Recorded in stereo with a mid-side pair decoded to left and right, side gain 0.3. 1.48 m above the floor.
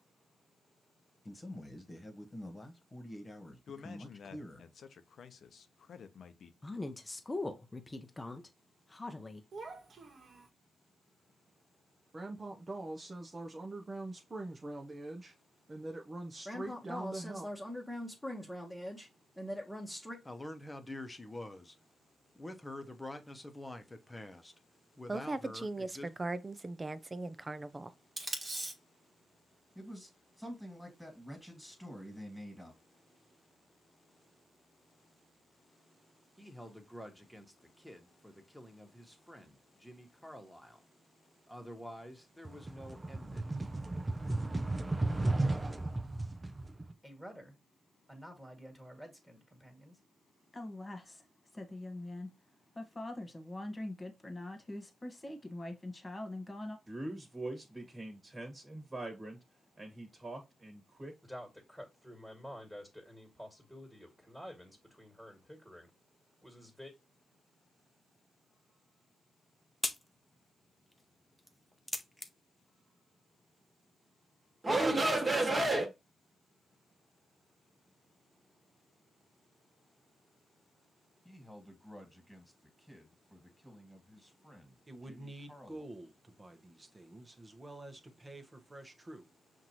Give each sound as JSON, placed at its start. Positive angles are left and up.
{"t": 1.2, "sound": "a man speaking", "azimuth_deg": 25, "distance_m": 1.3}
{"t": 3.7, "sound": "a man speaking", "azimuth_deg": 70, "distance_m": 0.7}
{"t": 6.6, "sound": "a woman speaking", "azimuth_deg": 20, "distance_m": 0.6}
{"t": 9.5, "sound": "a child speaking", "azimuth_deg": -60, "distance_m": 1.2}
{"t": 12.1, "sound": "a woman speaking", "azimuth_deg": -35, "distance_m": 0.7}
{"t": 16.4, "sound": "a woman speaking", "azimuth_deg": 0, "distance_m": 1.2}
{"t": 20.2, "sound": "a man speaking", "azimuth_deg": 15, "distance_m": 0.9}
{"t": 25.1, "sound": "a woman speaking", "azimuth_deg": -30, "distance_m": 0.5}
{"t": 28.2, "sound": "tape being pulled", "azimuth_deg": -35, "distance_m": 1.5}
{"t": 29.8, "sound": "a man speaking", "azimuth_deg": 0, "distance_m": 2.0}
{"t": 36.4, "sound": "a man speaking", "azimuth_deg": 0, "distance_m": 1.5}
{"t": 42.5, "sound": "a rattle", "azimuth_deg": -30, "distance_m": 0.6}
{"t": 47.0, "sound": "a man speaking", "azimuth_deg": -10, "distance_m": 1.9}
{"t": 50.5, "sound": "a woman speaking", "azimuth_deg": 20, "distance_m": 1.5}
{"t": 56.9, "sound": "a man speaking", "azimuth_deg": -30, "distance_m": 1.7}
{"t": 61.2, "sound": "a man speaking", "azimuth_deg": -5, "distance_m": 1.9}
{"t": 69.8, "sound": "a crack", "azimuth_deg": 15, "distance_m": 0.8}
{"t": 74.6, "sound": "a shout", "azimuth_deg": -30, "distance_m": 1.6}
{"t": 81.2, "sound": "a man speaking", "azimuth_deg": 0, "distance_m": 2.0}
{"t": 84.9, "sound": "a man speaking", "azimuth_deg": -30, "distance_m": 1.0}